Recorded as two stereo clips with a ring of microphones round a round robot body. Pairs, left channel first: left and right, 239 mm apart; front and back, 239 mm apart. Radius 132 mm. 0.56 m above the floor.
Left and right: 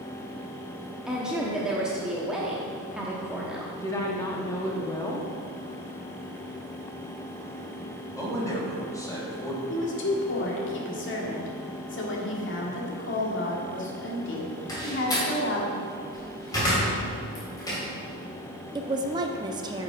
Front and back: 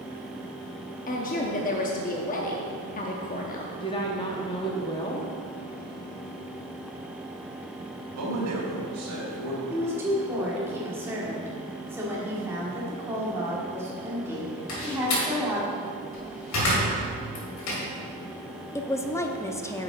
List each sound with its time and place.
1.1 s a woman speaking: 5° right, 0.8 m
3.8 s a woman speaking: 35° left, 0.8 m
8.1 s a man speaking: 165° left, 2.5 m
9.7 s a woman speaking: 100° left, 1.6 m
14.7 s a door slam: 15° left, 2 m
18.8 s a woman speaking: 55° right, 0.6 m